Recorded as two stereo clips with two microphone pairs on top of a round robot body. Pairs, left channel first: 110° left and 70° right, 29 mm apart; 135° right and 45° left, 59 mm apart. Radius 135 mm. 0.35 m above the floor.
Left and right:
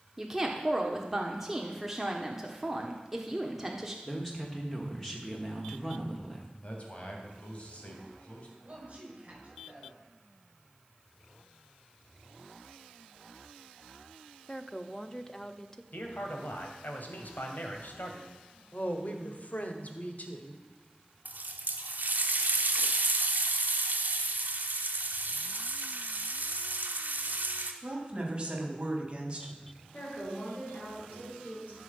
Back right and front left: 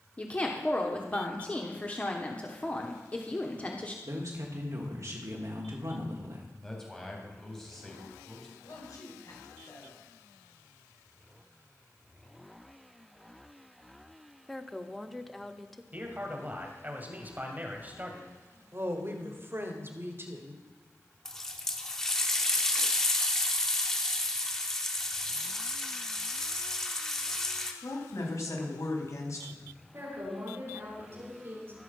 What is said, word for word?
You can't quarrel with Bonteen for showing them to Fawn if you intend to sh- Those kept indoors should be allowed to run a little out. That's why I propose to say we're close. Won't you pass that up? Erika wandered out into... Dear Heart Alive, our niece by marriage started. Oh, we were friends, we two. Ralph never said a word against him. Erika wandered out into the fields.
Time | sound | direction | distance
0.2 | a woman speaking | 150° right | 1.4 m
4.0 | a man speaking | 45° left | 1.8 m
6.6 | a man speaking | 150° left | 3.5 m
8.6 | a woman speaking | 125° right | 5.5 m
14.5 | a woman speaking | 165° left | 1.1 m
15.9 | a man speaking | 110° left | 2 m
18.7 | a woman speaking | 100° left | 1.7 m
21.2 | a running tap | 60° right | 1.2 m
27.8 | a woman speaking | 125° right | 3 m
29.9 | a woman speaking | 100° left | 6 m